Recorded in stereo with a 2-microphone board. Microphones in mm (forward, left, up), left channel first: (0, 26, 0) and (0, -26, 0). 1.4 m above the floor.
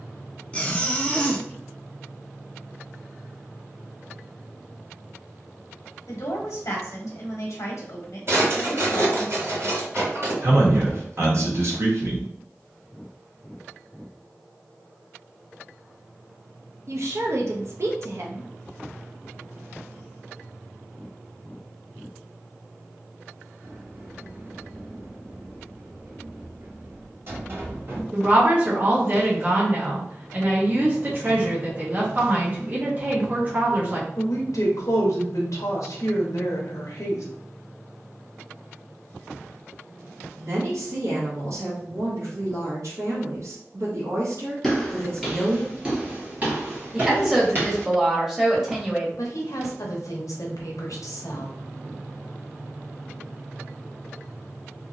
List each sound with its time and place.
0.5 s a zipper: 20° left (ahead or behind), 0.5 m
6.1 s a woman speaking: 70° left (ahead or behind), 1.2 m
8.3 s a drawer: 50° right (ahead or behind), 1.8 m
10.4 s a man speaking: 60° right (ahead or behind), 1.2 m
16.9 s a woman speaking: 60° right (ahead or behind), 0.7 m
23.6 s a sliding door: 45° right (ahead or behind), 1.6 m
28.1 s a woman speaking: 35° right (ahead or behind), 0.9 m
34.2 s a woman speaking: 80° left, 0.9 m
40.4 s a woman speaking: 75° right (ahead or behind), 1.2 m
44.6 s footsteps: 5° left (ahead or behind), 1.7 m; by 47.9 s 50° right (ahead or behind), 2.0 m
46.9 s a woman speaking: 10° right (ahead or behind), 1.1 m
49.2 s a woman speaking: 85° left, 0.8 m